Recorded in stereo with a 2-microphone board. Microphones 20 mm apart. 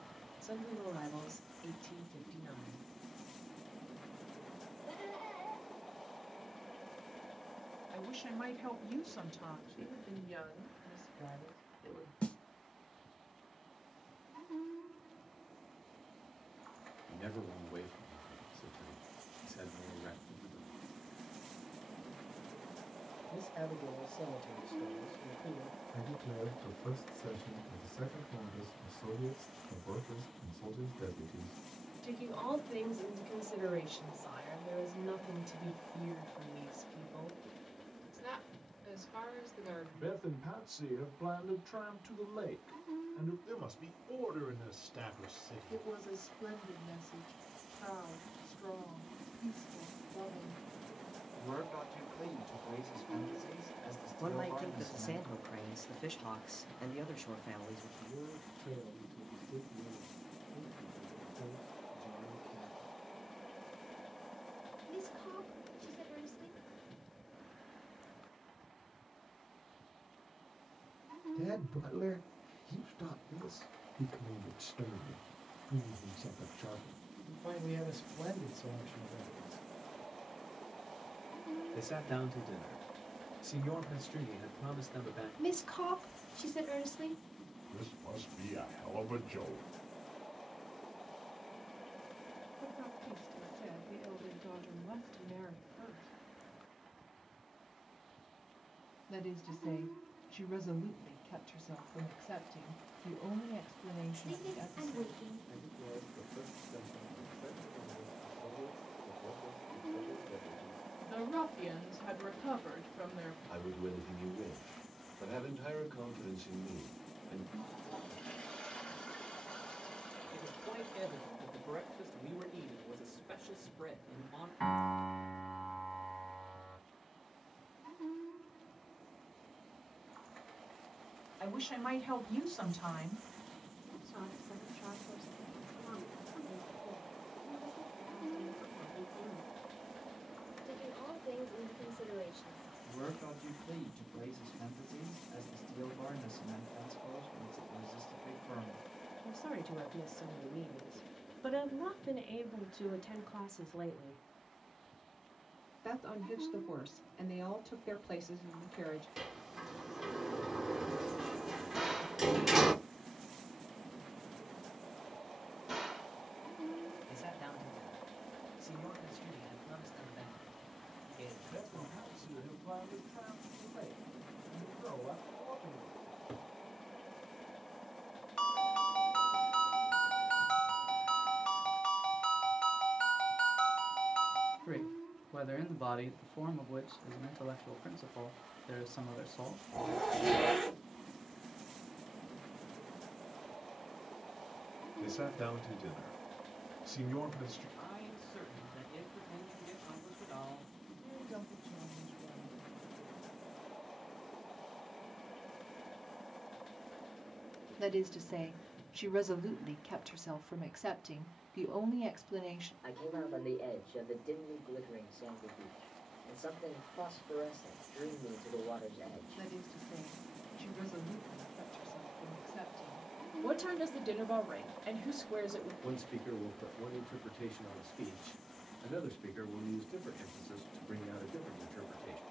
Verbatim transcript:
Send New Arrivals, eighteen fifty-nine. I wish I might help you sometime. She had been young, misguided. It would... You never run away from me, said Teddy. His head more erect than ever. Miss Abigail's cemetery stories were cool. I declared the first session of the Second Congress of Soviets for Workers and Soldiers' Deputies. Taking all things into consideration, sire, there is nothing to be feared from these people. Snap, as far as the garden. Beth and Patsy have planned a tramp to the lake. And there must be order in an established city. It was a splendid message. Proud, strong, peaceful, loving. The world not too clean to praise his fantasies, as the steel One might think that the sandhill cranes, the fishhawks, and the other shore families were... Word trailed into the state village. Patriotism breaks Johnny Cackle. Miss Cobb, she said earnestly. Dad Butler, you stop this, he commanded sternly, bringing himself up sharply. We find we have a splendid selection of records. They sat down to dinner. Signor Pastrini had promised them a band. Miss Cobb, she said earnestly. This must be a hell of a joke. But Baptista said the elder daughter must marry first. That is to say, she resolutely kept herself from accepting the only explanation Sleeping of the episode. And waking. I declared the first session of the Second Congress of Soviets for Workers and Soldiers' Deputies. The ruffians had recovered from their... I will do anything you wish, but have entire confidence in me. And... It was quite evident that the breakfast we were eating was a special spread in honor... I wish I might help you sometime. Snapshot at seventh Shroud Forces in Paris, Hammam, from Hayes Report. That was this, the costume combat in England. Taking all things into consideration, sire. The work not due Cleve to praise his fantasies, as the steel bar in a cement fence post makes it irresistibly firm. I'm sorry to have missed so many meetings, but I've not been able to attend classes lately. Beth unhitched the horse, and they all took their places in the carriage. They sat down to dinner. Signor Pastrini had promised them a banquet. He gave them Beth and Patsy have planned a tramp to the lake and a row at the water lily. three. Whether in the body, the form of which is an intellectual principle, there is some other soul. They sat down to dinner. Signor Pastrini... I am certain that if the thing can be accomplished at all... And Uncle John was right. That is to say, she resolutely kept herself from accepting the only explanation... I came out on the edge of the dimly glittering sandy beach, and something phosphorescent drew me to the water's edge. That is to say, she resolutely kept herself from accepting... What time does the dinner bell ring, and who squares it with... One speaker will put one interpretation on a speech. Another speaker will use different emphasis to bring out a different interpretation.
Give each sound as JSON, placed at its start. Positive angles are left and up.
{"t": 0.4, "sound": "a woman speaking", "side_deg": -5, "distance_m": 1.1}
{"t": 4.9, "sound": "laughter", "side_deg": 30, "distance_m": 1.9}
{"t": 7.9, "sound": "a woman speaking", "side_deg": 0, "distance_m": 0.6}
{"t": 9.7, "sound": "a woman speaking", "side_deg": 30, "distance_m": 2.0}
{"t": 12.2, "sound": "a snare drum", "side_deg": 85, "distance_m": 0.7}
{"t": 17.1, "sound": "a man speaking", "side_deg": 45, "distance_m": 0.9}
{"t": 23.3, "sound": "a man speaking", "side_deg": 40, "distance_m": 1.0}
{"t": 25.9, "sound": "a man speaking", "side_deg": 30, "distance_m": 2.0}
{"t": 32.0, "sound": "a woman speaking", "side_deg": -10, "distance_m": 2.0}
{"t": 38.1, "sound": "a woman speaking", "side_deg": -10, "distance_m": 1.6}
{"t": 39.9, "sound": "a man speaking", "side_deg": 5, "distance_m": 1.2}
{"t": 43.5, "sound": "a man speaking", "side_deg": -25, "distance_m": 1.0}
{"t": 45.7, "sound": "a woman speaking", "side_deg": 35, "distance_m": 1.6}
{"t": 51.4, "sound": "a man speaking", "side_deg": -5, "distance_m": 2.5}
{"t": 54.2, "sound": "a man speaking", "side_deg": 20, "distance_m": 0.6}
{"t": 58.0, "sound": "a man speaking", "side_deg": 30, "distance_m": 2.5}
{"t": 64.9, "sound": "a woman speaking", "side_deg": 25, "distance_m": 2.0}
{"t": 71.3, "sound": "a man speaking", "side_deg": 20, "distance_m": 2.0}
{"t": 77.3, "sound": "a man speaking", "side_deg": -15, "distance_m": 3.0}
{"t": 81.7, "sound": "a man speaking", "side_deg": 15, "distance_m": 1.9}
{"t": 85.4, "sound": "a woman speaking", "side_deg": 30, "distance_m": 0.8}
{"t": 87.7, "sound": "a man speaking", "side_deg": -15, "distance_m": 2.5}
{"t": 92.6, "sound": "a woman speaking", "side_deg": 5, "distance_m": 1.0}
{"t": 99.1, "sound": "a woman speaking", "side_deg": 40, "distance_m": 0.8}
{"t": 104.1, "sound": "a woman speaking", "side_deg": -25, "distance_m": 1.1}
{"t": 105.5, "sound": "a man speaking", "side_deg": 0, "distance_m": 1.2}
{"t": 111.0, "sound": "a woman speaking", "side_deg": 10, "distance_m": 1.0}
{"t": 113.5, "sound": "a man speaking", "side_deg": 5, "distance_m": 2.5}
{"t": 117.5, "sound": "a toilet flushing", "side_deg": 60, "distance_m": 1.2}
{"t": 120.3, "sound": "a man speaking", "side_deg": -10, "distance_m": 2.5}
{"t": 124.6, "sound": "a piano", "side_deg": 20, "distance_m": 3.0}
{"t": 131.4, "sound": "a woman speaking", "side_deg": 15, "distance_m": 2.5}
{"t": 133.8, "sound": "a woman speaking", "side_deg": 5, "distance_m": 1.2}
{"t": 140.7, "sound": "a woman speaking", "side_deg": 5, "distance_m": 2.5}
{"t": 142.8, "sound": "a man speaking", "side_deg": 40, "distance_m": 1.0}
{"t": 149.2, "sound": "a woman speaking", "side_deg": 20, "distance_m": 0.8}
{"t": 155.8, "sound": "a woman speaking", "side_deg": 15, "distance_m": 2.0}
{"t": 159.2, "sound": "a sliding door", "side_deg": -10, "distance_m": 1.0}
{"t": 161.7, "sound": "a gunshot", "side_deg": -10, "distance_m": 1.2}
{"t": 167.1, "sound": "a man speaking", "side_deg": -10, "distance_m": 2.0}
{"t": 171.4, "sound": "a man speaking", "side_deg": -10, "distance_m": 2.0}
{"t": 176.1, "sound": "a cupboard door", "side_deg": -15, "distance_m": 1.3}
{"t": 178.4, "sound": "a ringtone", "side_deg": 55, "distance_m": 0.9}
{"t": 184.7, "sound": "a man speaking", "side_deg": 25, "distance_m": 0.7}
{"t": 189.7, "sound": "a zipper", "side_deg": -5, "distance_m": 2.5}
{"t": 195.0, "sound": "a man speaking", "side_deg": -10, "distance_m": 1.9}
{"t": 197.8, "sound": "a man speaking", "side_deg": 35, "distance_m": 1.0}
{"t": 201.0, "sound": "a woman speaking", "side_deg": 5, "distance_m": 2.5}
{"t": 207.8, "sound": "a woman speaking", "side_deg": -20, "distance_m": 0.6}
{"t": 212.8, "sound": "a man speaking", "side_deg": 50, "distance_m": 1.2}
{"t": 219.3, "sound": "a woman speaking", "side_deg": 30, "distance_m": 1.2}
{"t": 223.4, "sound": "a woman speaking", "side_deg": -15, "distance_m": 0.8}
{"t": 225.8, "sound": "a man speaking", "side_deg": 35, "distance_m": 1.3}